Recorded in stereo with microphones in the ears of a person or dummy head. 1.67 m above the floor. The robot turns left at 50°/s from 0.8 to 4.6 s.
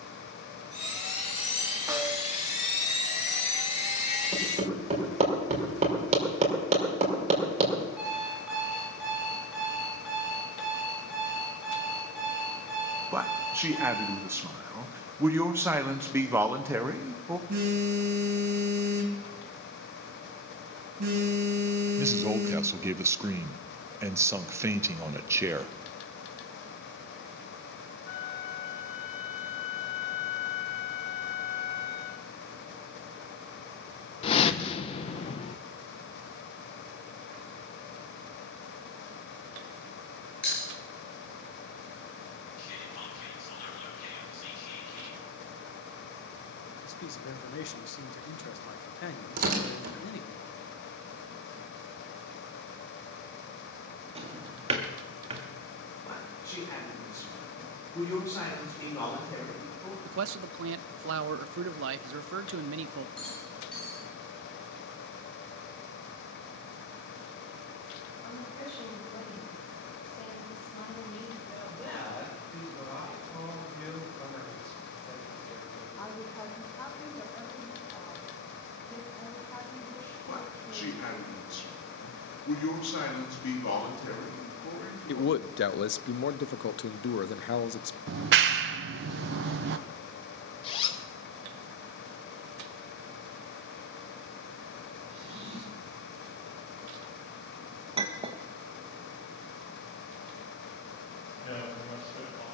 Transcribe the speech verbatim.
But, she added with a smile, would your silence be voluntary? Or... Missus Oldcastle gave a scream and sunk fainting on a chair. This piece of information seemed to interest my companions more than anything. But, she added with a smile, would your silence be voluntary? Or... The quest of the plant, flower, or fruit of life is referred to in many folklore. I'm official late, saying it's time for me to go. That is what I call real emergency. Thank you very much. I would have you happy wherever you are. If I would have you wish for... But, she added with a smile, would your silence be voluntary? Or... It would, doubtless, be more difficult to endure than Hal's experience.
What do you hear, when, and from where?
1.9 s a snare drum: 20° right (ahead or behind), 2 m; by 2.3 s centre (ahead or behind), 2 m
4.3 s hammering: 20° right (ahead or behind), 5 m; by 7.7 s 35° right (ahead or behind), 5 m
8.0 s an alarm clock: 10° right (ahead or behind), 7.5 m
13.1 s a man speaking: 15° right (ahead or behind), 1.2 m
17.5 s a phone buzzing: 55° right (ahead or behind), 2 m
22.0 s a man speaking: 15° right (ahead or behind), 0.6 m
28.1 s a flute: 50° left (ahead or behind), 1.4 m
34.2 s a whoosh: 35° left (ahead or behind), 1.0 m
40.4 s a pop: 5° left (ahead or behind), 9 m
42.6 s whispering: 50° left (ahead or behind), 3.5 m
46.8 s a man speaking: 65° left (ahead or behind), 1.2 m
49.4 s tearing paper: 55° right (ahead or behind), 2.5 m
54.1 s a drawer: 35° right (ahead or behind), 1.9 m
56.0 s a man speaking: 15° left (ahead or behind), 7 m
60.0 s a man speaking: 70° right (ahead or behind), 0.6 m
63.2 s a rattle: 5° left (ahead or behind), 6 m
68.2 s a woman speaking: 35° left (ahead or behind), 7.5 m
71.5 s a man speaking: 5° left (ahead or behind), 9.5 m
76.0 s a woman speaking: 10° left (ahead or behind), 2.5 m
80.3 s a man speaking: 70° left (ahead or behind), 4 m
85.1 s a man speaking: 55° left (ahead or behind), 0.5 m
88.1 s a clap: 60° right (ahead or behind), 0.9 m
90.6 s a zipper: 35° left (ahead or behind), 1.0 m
95.1 s a drawer: 30° right (ahead or behind), 4.5 m
98.0 s a clink: 35° right (ahead or behind), 1.3 m
101.4 s a man speaking: 30° left (ahead or behind), 7.5 m